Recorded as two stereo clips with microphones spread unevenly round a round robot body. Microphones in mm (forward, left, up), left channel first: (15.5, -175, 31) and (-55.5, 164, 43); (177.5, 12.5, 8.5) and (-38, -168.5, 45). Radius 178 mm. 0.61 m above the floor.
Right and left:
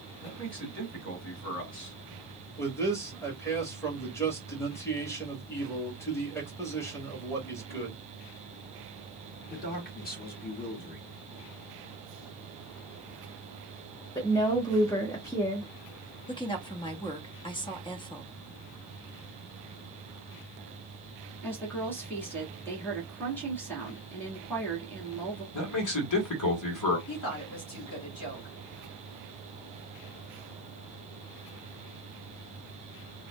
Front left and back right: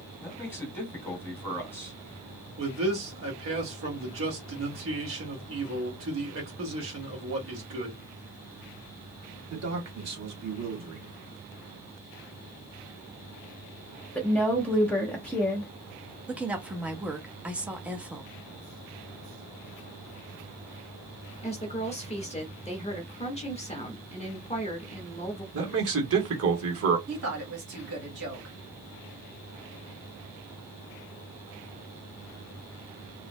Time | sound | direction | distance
0.2 | a man speaking | 30° right | 1.4 m
2.6 | a man speaking | 155° right | 1.5 m
9.5 | a man speaking | 135° right | 1.8 m
14.2 | a woman speaking | 20° right | 0.9 m
16.3 | a woman speaking | 40° right | 0.7 m
21.4 | a woman speaking | straight ahead | 1.4 m
25.5 | a man speaking | 105° right | 1.6 m
27.1 | a woman speaking | 110° right | 1.9 m